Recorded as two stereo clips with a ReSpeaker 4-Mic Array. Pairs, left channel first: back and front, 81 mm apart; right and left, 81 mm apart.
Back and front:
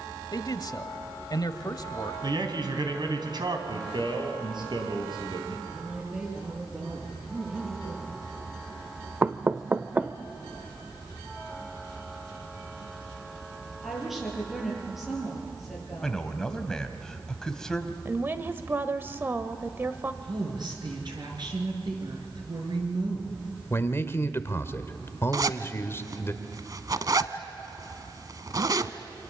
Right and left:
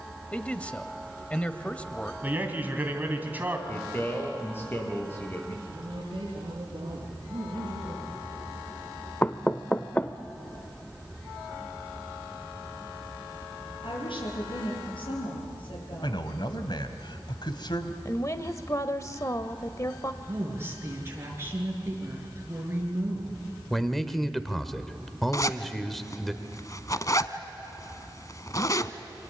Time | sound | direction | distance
0.3 | a man speaking | 160° right | 1.4 m
2.2 | a man speaking | 25° left | 3.5 m
3.7 | a man speaking | 25° right | 7 m
5.7 | a man speaking | 60° left | 6.5 m
9.2 | knocking | 40° right | 0.6 m
13.8 | a woman speaking | 90° right | 9 m
16.0 | a man speaking | 100° right | 2 m
18.1 | a woman speaking | 55° right | 1.1 m
20.2 | a woman speaking | 30° left | 6.5 m
23.7 | a man speaking | 175° right | 1.5 m
25.3 | a zipper | 45° right | 1.0 m